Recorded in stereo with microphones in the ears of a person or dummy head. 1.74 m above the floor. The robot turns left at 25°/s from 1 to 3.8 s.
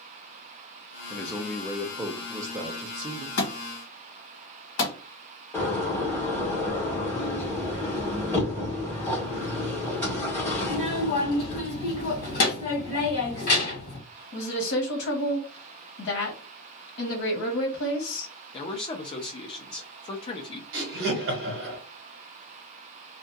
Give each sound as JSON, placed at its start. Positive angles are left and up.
{"t": 1.1, "sound": "a man speaking", "azimuth_deg": 15, "distance_m": 0.5}
{"t": 3.4, "sound": "a thud", "side_deg": 50, "distance_m": 1.6}
{"t": 5.5, "sound": "a door slam", "side_deg": 10, "distance_m": 1.1}
{"t": 10.6, "sound": "a child speaking", "side_deg": 50, "distance_m": 1.5}
{"t": 14.3, "sound": "a woman speaking", "side_deg": 55, "distance_m": 1.2}
{"t": 18.5, "sound": "a man speaking", "side_deg": 25, "distance_m": 0.6}
{"t": 20.7, "sound": "laughter", "side_deg": -60, "distance_m": 1.0}